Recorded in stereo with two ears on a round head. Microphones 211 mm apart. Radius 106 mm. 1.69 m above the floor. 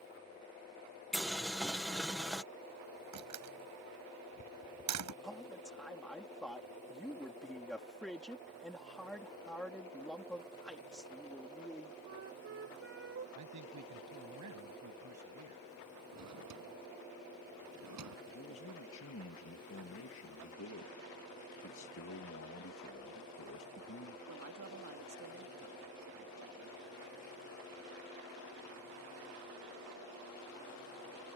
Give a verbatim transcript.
All the time I thought you were being a frigid and hard-hearted lump of ice. You were really... I think we can pull around if we persevere. There was no change in the formation of the door. It still allowed its own force to be. Oh, I got a right stand.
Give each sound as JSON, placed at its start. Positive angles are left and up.
{"t": 1.1, "sound": "boiling", "side_deg": 0}
{"t": 3.1, "sound": "a door slam", "side_deg": -85}
{"t": 5.2, "sound": "a man speaking", "side_deg": 5}
{"t": 12.0, "sound": "a flute", "side_deg": -55}
{"t": 13.3, "sound": "a man speaking", "side_deg": -80}
{"t": 16.1, "sound": "a drawer", "side_deg": -85}
{"t": 18.3, "sound": "a man speaking", "side_deg": 60}
{"t": 24.3, "sound": "a woman speaking", "side_deg": -65}